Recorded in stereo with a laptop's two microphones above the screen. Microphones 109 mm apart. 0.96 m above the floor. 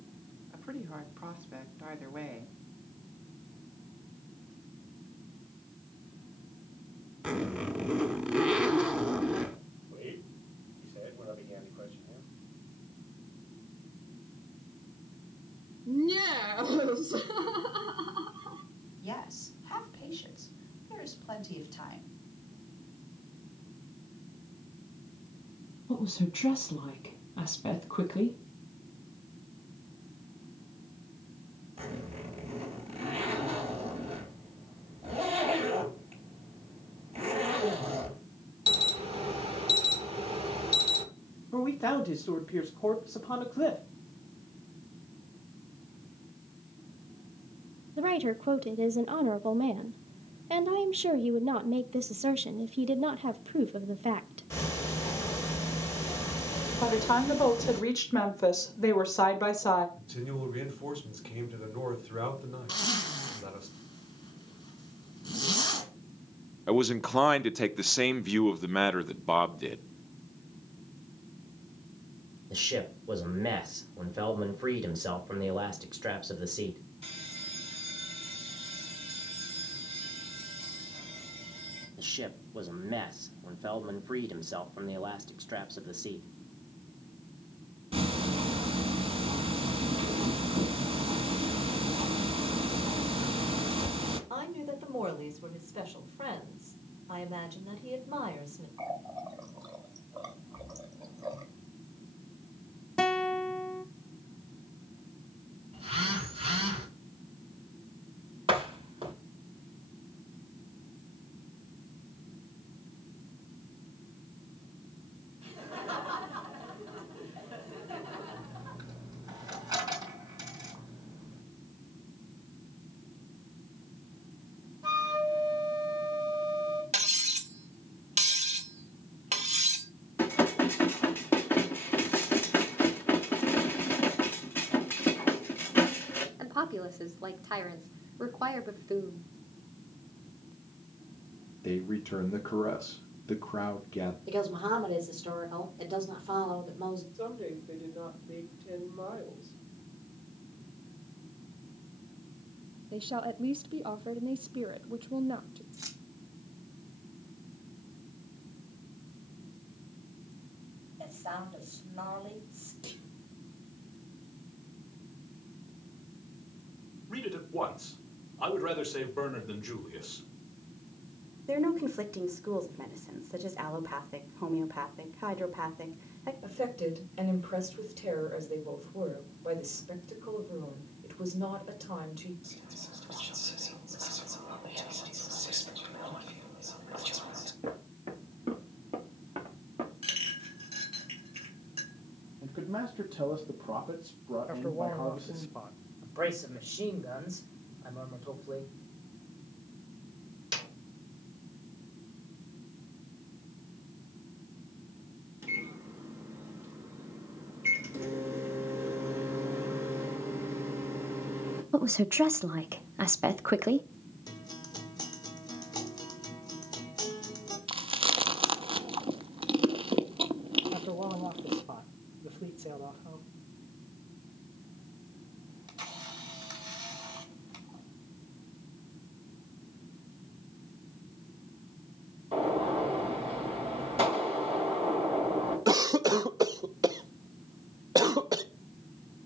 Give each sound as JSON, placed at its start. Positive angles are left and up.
{"t": 0.5, "sound": "a woman speaking", "side_deg": -15, "distance_m": 1.5}
{"t": 7.2, "sound": "a zipper", "side_deg": -10, "distance_m": 1.5}
{"t": 9.9, "sound": "a man speaking", "side_deg": -70, "distance_m": 5.0}
{"t": 15.9, "sound": "laughter", "side_deg": -40, "distance_m": 1.1}
{"t": 19.0, "sound": "a woman speaking", "side_deg": 35, "distance_m": 2.5}
{"t": 25.9, "sound": "a woman speaking", "side_deg": 50, "distance_m": 1.4}
{"t": 31.8, "sound": "a zipper", "side_deg": -60, "distance_m": 5.0}
{"t": 38.7, "sound": "an alarm", "side_deg": -65, "distance_m": 1.8}
{"t": 41.5, "sound": "a man speaking", "side_deg": 25, "distance_m": 0.9}
{"t": 48.0, "sound": "a woman speaking", "side_deg": -70, "distance_m": 0.5}
{"t": 54.5, "sound": "ticking", "side_deg": 25, "distance_m": 2.0}
{"t": 56.8, "sound": "a woman speaking", "side_deg": 30, "distance_m": 1.5}
{"t": 60.0, "sound": "a man speaking", "side_deg": -55, "distance_m": 4.5}
{"t": 62.7, "sound": "a zipper", "side_deg": 40, "distance_m": 2.0}
{"t": 66.7, "sound": "a man speaking", "side_deg": 0, "distance_m": 0.6}
{"t": 72.5, "sound": "a man speaking", "side_deg": -35, "distance_m": 2.5}
{"t": 77.0, "sound": "a bell", "side_deg": -60, "distance_m": 5.0}
{"t": 82.0, "sound": "a man speaking", "side_deg": -40, "distance_m": 1.4}
{"t": 87.9, "sound": "ticking", "side_deg": -55, "distance_m": 1.4}
{"t": 94.3, "sound": "a woman speaking", "side_deg": -75, "distance_m": 3.0}
{"t": 98.8, "sound": "a running tap", "side_deg": -35, "distance_m": 2.5}
{"t": 103.0, "sound": "a guitar", "side_deg": 5, "distance_m": 0.7}
{"t": 105.7, "sound": "a phone buzzing", "side_deg": -60, "distance_m": 3.0}
{"t": 108.5, "sound": "a door slam", "side_deg": -50, "distance_m": 2.5}
{"t": 115.4, "sound": "laughter", "side_deg": -60, "distance_m": 5.0}
{"t": 118.3, "sound": "a dropped coin", "side_deg": -35, "distance_m": 3.5}
{"t": 124.8, "sound": "a flute", "side_deg": -40, "distance_m": 4.0}
{"t": 126.9, "sound": "cutlery clinking", "side_deg": -85, "distance_m": 0.9}
{"t": 130.2, "sound": "dishes clattering", "side_deg": 20, "distance_m": 0.9}
{"t": 136.4, "sound": "a woman speaking", "side_deg": -35, "distance_m": 1.4}
{"t": 141.6, "sound": "a man speaking", "side_deg": 30, "distance_m": 0.9}
{"t": 144.3, "sound": "a woman speaking", "side_deg": -50, "distance_m": 3.0}
{"t": 147.1, "sound": "a woman speaking", "side_deg": -50, "distance_m": 4.5}
{"t": 152.9, "sound": "a woman speaking", "side_deg": -50, "distance_m": 0.7}
{"t": 155.7, "sound": "keys jangling", "side_deg": -30, "distance_m": 1.1}
{"t": 161.0, "sound": "a woman speaking", "side_deg": -65, "distance_m": 5.5}
{"t": 162.8, "sound": "a clunk", "side_deg": -50, "distance_m": 1.3}
{"t": 167.1, "sound": "a man speaking", "side_deg": 0, "distance_m": 3.0}
{"t": 171.5, "sound": "a woman speaking", "side_deg": -25, "distance_m": 1.6}
{"t": 176.4, "sound": "a woman speaking", "side_deg": -75, "distance_m": 4.0}
{"t": 182.4, "sound": "whispering", "side_deg": -70, "distance_m": 2.0}
{"t": 187.6, "sound": "footsteps", "side_deg": -70, "distance_m": 4.5}
{"t": 190.0, "sound": "a clink", "side_deg": -60, "distance_m": 1.4}
{"t": 192.4, "sound": "a man speaking", "side_deg": -40, "distance_m": 1.2}
{"t": 194.5, "sound": "a man speaking", "side_deg": 0, "distance_m": 1.0}
{"t": 196.0, "sound": "a man speaking", "side_deg": -25, "distance_m": 3.5}
{"t": 200.5, "sound": "a snare drum", "side_deg": -45, "distance_m": 4.0}
{"t": 205.4, "sound": "a microwave", "side_deg": -20, "distance_m": 1.0}
{"t": 211.7, "sound": "a woman speaking", "side_deg": -20, "distance_m": 0.7}
{"t": 214.3, "sound": "a guitar", "side_deg": 35, "distance_m": 1.1}
{"t": 217.7, "sound": "chewing", "side_deg": -50, "distance_m": 0.6}
{"t": 220.7, "sound": "a man speaking", "side_deg": -60, "distance_m": 1.1}
{"t": 225.5, "sound": "a camera shutter", "side_deg": -40, "distance_m": 2.5}
{"t": 232.3, "sound": "a gunshot", "side_deg": -60, "distance_m": 5.0}
{"t": 235.7, "sound": "a cough", "side_deg": -35, "distance_m": 0.6}